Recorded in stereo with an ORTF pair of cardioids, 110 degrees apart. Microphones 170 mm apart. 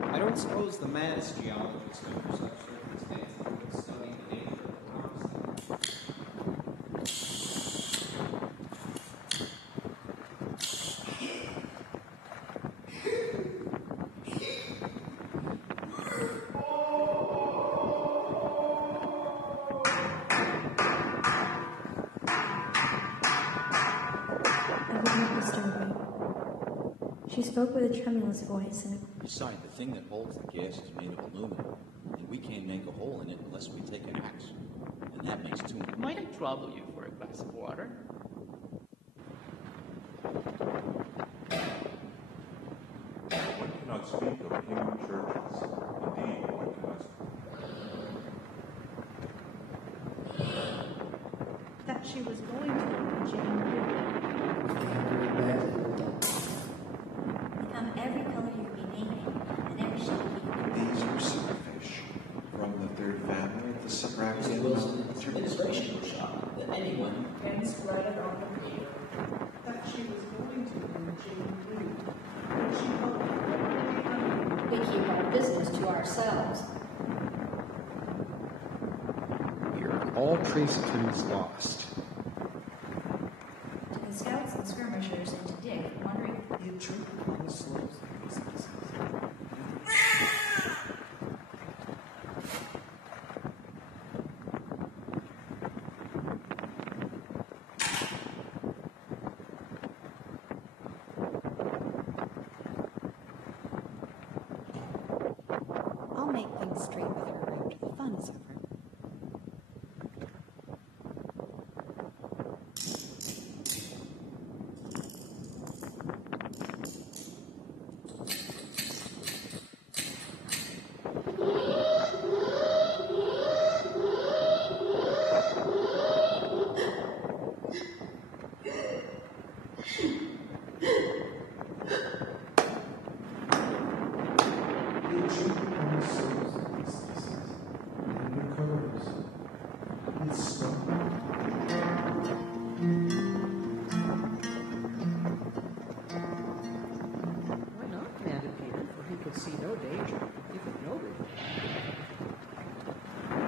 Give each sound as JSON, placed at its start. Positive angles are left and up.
{"t": 0.1, "sound": "a man speaking", "azimuth_deg": 40, "distance_m": 0.7}
{"t": 5.6, "sound": "a camera shutter", "azimuth_deg": 0, "distance_m": 3.0}
{"t": 11.1, "sound": "a gasp", "azimuth_deg": 40, "distance_m": 7.5}
{"t": 16.5, "sound": "a scream", "azimuth_deg": -55, "distance_m": 6.0}
{"t": 19.8, "sound": "hammering", "azimuth_deg": 15, "distance_m": 0.9}
{"t": 24.9, "sound": "a woman speaking", "azimuth_deg": 10, "distance_m": 2.5}
{"t": 29.2, "sound": "a man speaking", "azimuth_deg": -30, "distance_m": 1.3}
{"t": 36.0, "sound": "a man speaking", "azimuth_deg": 0, "distance_m": 1.4}
{"t": 41.5, "sound": "hammering", "azimuth_deg": 55, "distance_m": 9.5}
{"t": 43.5, "sound": "a man speaking", "azimuth_deg": 5, "distance_m": 1.9}
{"t": 47.2, "sound": "breathing", "azimuth_deg": 20, "distance_m": 6.0}
{"t": 51.9, "sound": "a woman speaking", "azimuth_deg": -10, "distance_m": 2.5}
{"t": 54.6, "sound": "a man speaking", "azimuth_deg": -35, "distance_m": 3.0}
{"t": 56.2, "sound": "dishes clattering", "azimuth_deg": 20, "distance_m": 2.5}
{"t": 57.6, "sound": "a woman speaking", "azimuth_deg": 0, "distance_m": 5.5}
{"t": 60.7, "sound": "a man speaking", "azimuth_deg": 55, "distance_m": 3.0}
{"t": 64.3, "sound": "a man speaking", "azimuth_deg": 35, "distance_m": 8.0}
{"t": 67.3, "sound": "a woman speaking", "azimuth_deg": 20, "distance_m": 7.5}
{"t": 69.6, "sound": "a woman speaking", "azimuth_deg": 30, "distance_m": 6.5}
{"t": 74.7, "sound": "a woman speaking", "azimuth_deg": -30, "distance_m": 4.5}
{"t": 79.7, "sound": "a man speaking", "azimuth_deg": -10, "distance_m": 0.8}
{"t": 83.9, "sound": "a woman speaking", "azimuth_deg": 65, "distance_m": 3.0}
{"t": 86.6, "sound": "a man speaking", "azimuth_deg": 65, "distance_m": 2.5}
{"t": 89.9, "sound": "a baby crying", "azimuth_deg": 20, "distance_m": 3.0}
{"t": 92.4, "sound": "a whoosh", "azimuth_deg": -60, "distance_m": 2.5}
{"t": 97.8, "sound": "a camera shutter", "azimuth_deg": 65, "distance_m": 3.5}
{"t": 104.7, "sound": "a drawer", "azimuth_deg": 35, "distance_m": 7.0}
{"t": 106.2, "sound": "a woman speaking", "azimuth_deg": -30, "distance_m": 0.7}
{"t": 112.8, "sound": "cutlery clinking", "azimuth_deg": -25, "distance_m": 3.0}
{"t": 118.1, "sound": "scissors", "azimuth_deg": -5, "distance_m": 4.5}
{"t": 121.2, "sound": "an alarm", "azimuth_deg": -5, "distance_m": 3.0}
{"t": 126.8, "sound": "a gasp", "azimuth_deg": -50, "distance_m": 3.0}
{"t": 132.6, "sound": "a clap", "azimuth_deg": -55, "distance_m": 0.9}
{"t": 135.1, "sound": "a man speaking", "azimuth_deg": 25, "distance_m": 4.5}
{"t": 140.9, "sound": "a guitar", "azimuth_deg": -5, "distance_m": 2.5}
{"t": 147.7, "sound": "a man speaking", "azimuth_deg": -10, "distance_m": 1.1}
{"t": 151.2, "sound": "a door slam", "azimuth_deg": -40, "distance_m": 5.5}